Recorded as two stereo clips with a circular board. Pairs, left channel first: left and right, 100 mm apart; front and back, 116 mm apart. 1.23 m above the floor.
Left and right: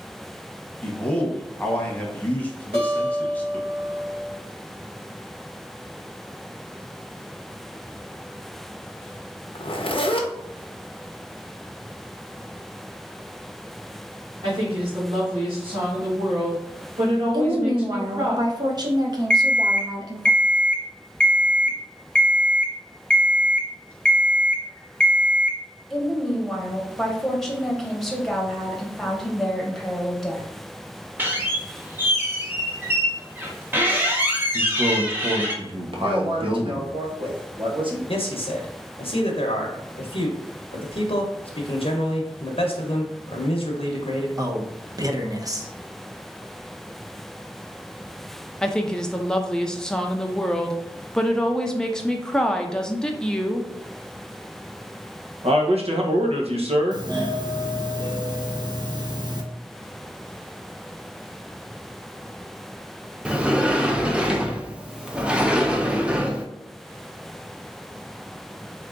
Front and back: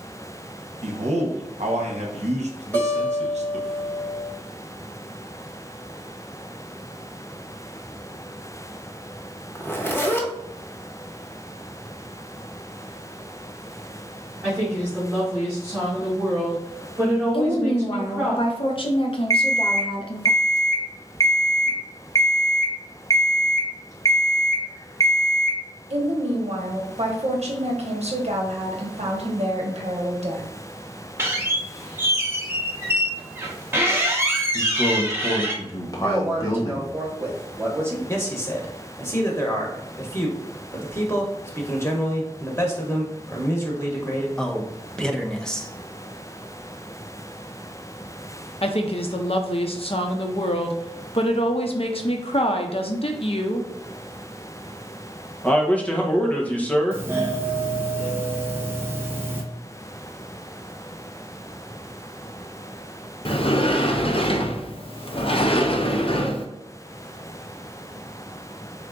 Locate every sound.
0.8 s a man speaking: 165° left, 0.9 m
2.7 s a guitar: 75° right, 1.9 m
9.6 s a zipper: 70° left, 0.7 m
14.4 s a woman speaking: 105° right, 1.7 m
17.3 s a woman speaking: 40° right, 0.7 m
19.3 s an alarm clock: 20° left, 0.5 m
25.9 s a woman speaking: straight behind, 1.0 m
31.2 s a squeak: 135° right, 0.7 m
34.5 s a man speaking: 55° right, 0.9 m
36.0 s a man speaking: 110° right, 1.1 m
38.1 s a man speaking: 70° left, 0.8 m
44.4 s a man speaking: 80° right, 0.6 m
48.6 s a woman speaking: 10° left, 0.6 m
55.4 s a man speaking: 80° right, 0.9 m
56.9 s a doorbell: 115° right, 0.7 m
63.2 s a sliding door: 10° right, 0.5 m